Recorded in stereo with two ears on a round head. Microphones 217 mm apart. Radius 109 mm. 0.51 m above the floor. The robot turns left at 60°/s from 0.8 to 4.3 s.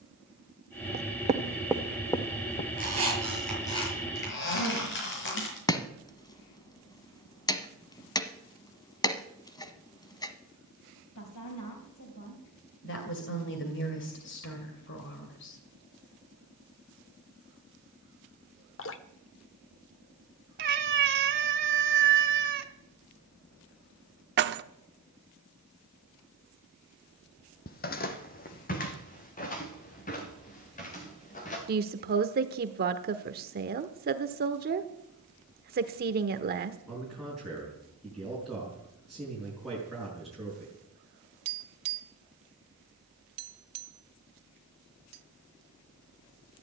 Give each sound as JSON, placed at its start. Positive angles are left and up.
{"t": 0.9, "sound": "knocking", "side_deg": -45, "distance_m": 1.0}
{"t": 2.7, "sound": "a squeak", "azimuth_deg": -140, "distance_m": 8.0}
{"t": 5.7, "sound": "chopping", "side_deg": 15, "distance_m": 1.3}
{"t": 11.2, "sound": "a woman speaking", "side_deg": 70, "distance_m": 3.5}
{"t": 12.8, "sound": "a woman speaking", "side_deg": 50, "distance_m": 2.5}
{"t": 18.8, "sound": "dripping", "side_deg": 55, "distance_m": 1.3}
{"t": 20.6, "sound": "a cat meowing", "side_deg": -45, "distance_m": 1.8}
{"t": 24.4, "sound": "keys jangling", "side_deg": -45, "distance_m": 0.9}
{"t": 27.7, "sound": "footsteps", "side_deg": 40, "distance_m": 1.4}
{"t": 31.7, "sound": "a woman speaking", "side_deg": -40, "distance_m": 1.1}
{"t": 36.9, "sound": "a man speaking", "side_deg": 0, "distance_m": 5.0}
{"t": 41.5, "sound": "tapping", "side_deg": -70, "distance_m": 1.9}